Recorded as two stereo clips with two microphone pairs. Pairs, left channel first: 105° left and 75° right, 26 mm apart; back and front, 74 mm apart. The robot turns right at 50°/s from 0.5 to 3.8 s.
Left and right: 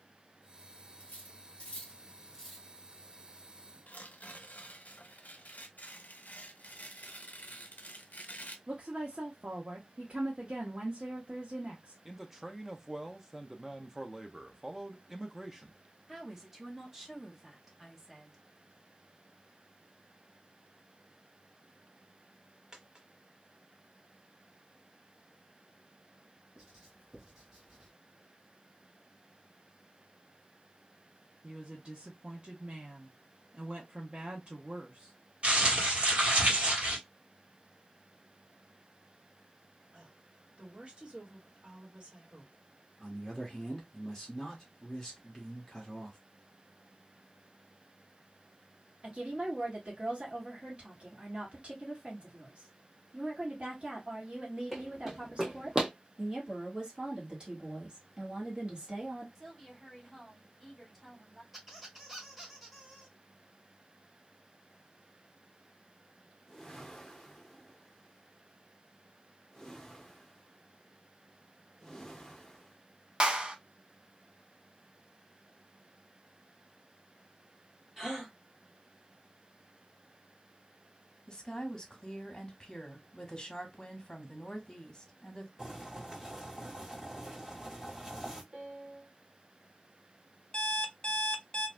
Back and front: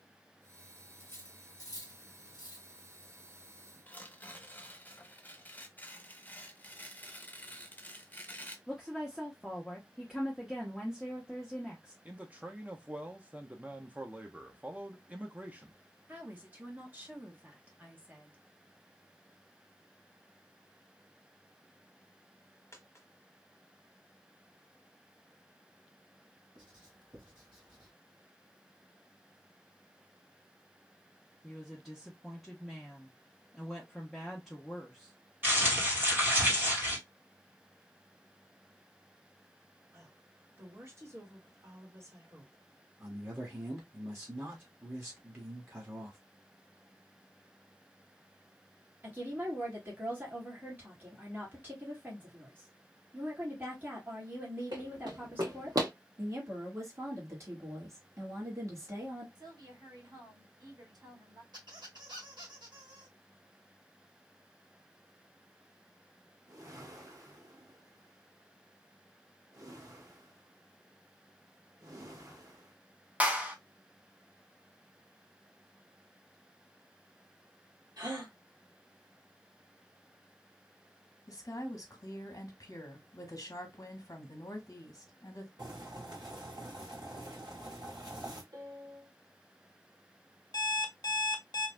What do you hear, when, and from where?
1.0 s cutlery clinking: 115° left, 1.2 m; by 2.7 s 165° right, 1.2 m
3.9 s tearing paper: 110° left, 0.6 m
8.7 s a woman speaking: 85° right, 0.8 m
12.1 s a man speaking: 20° right, 0.6 m
16.1 s a woman speaking: 15° right, 0.9 m
22.7 s a dropped coin: 130° right, 0.8 m
26.6 s writing: 10° right, 2 m
31.4 s a woman speaking: 90° right, 0.8 m
35.4 s crumpling: 50° right, 1.5 m
39.9 s a woman speaking: 40° right, 1.7 m
43.0 s a man speaking: 20° left, 1.1 m
49.0 s a woman speaking: 50° right, 1.5 m
54.7 s running footsteps: straight ahead, 1.9 m; by 55.9 s 20° right, 1.1 m
56.2 s a woman speaking: 25° right, 1.4 m
59.4 s a woman speaking: 5° left, 2 m
61.5 s a squeak: 5° left, 1.3 m
66.5 s a whoosh: 30° left, 0.9 m
73.2 s a clap: 50° right, 0.6 m
78.0 s a gasp: 5° left, 1.5 m
81.3 s a woman speaking: 165° left, 1.1 m
85.6 s boiling: 10° right, 2 m
88.5 s a piano: 10° right, 1.8 m
90.5 s an alarm clock: 165° left, 0.7 m